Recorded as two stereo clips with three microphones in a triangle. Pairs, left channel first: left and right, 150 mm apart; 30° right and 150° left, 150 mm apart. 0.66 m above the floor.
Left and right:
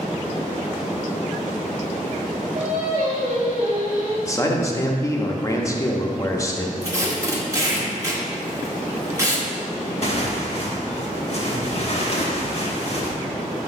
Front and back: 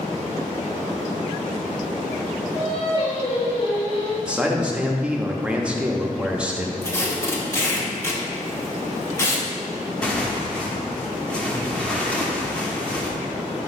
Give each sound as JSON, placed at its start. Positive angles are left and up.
{"t": 2.5, "sound": "singing", "azimuth_deg": -65, "distance_m": 1.8}
{"t": 4.2, "sound": "a man speaking", "azimuth_deg": 85, "distance_m": 0.6}
{"t": 6.8, "sound": "tape being pulled", "azimuth_deg": -70, "distance_m": 0.9}
{"t": 10.0, "sound": "tearing paper", "azimuth_deg": 50, "distance_m": 0.9}